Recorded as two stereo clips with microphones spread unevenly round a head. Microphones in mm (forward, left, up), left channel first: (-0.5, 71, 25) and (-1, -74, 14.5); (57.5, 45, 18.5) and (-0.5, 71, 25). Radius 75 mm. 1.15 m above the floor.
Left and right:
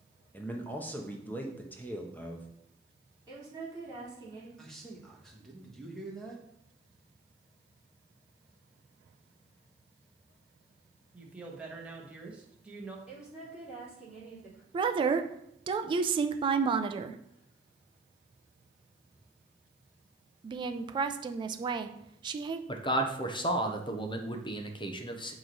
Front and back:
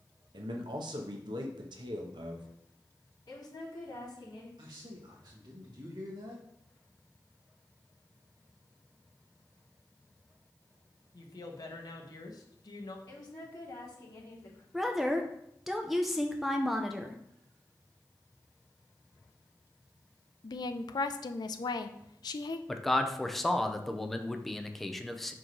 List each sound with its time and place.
0.3 s a man speaking: 170° left, 0.8 m
3.3 s a woman speaking: 25° right, 3 m
4.6 s a man speaking: straight behind, 1.6 m
11.1 s a woman speaking: 10° right, 1.3 m
13.1 s a woman speaking: 5° right, 3.5 m
14.7 s a woman speaking: 110° right, 0.5 m
20.4 s a woman speaking: 30° right, 0.5 m
22.7 s a man speaking: 55° left, 0.7 m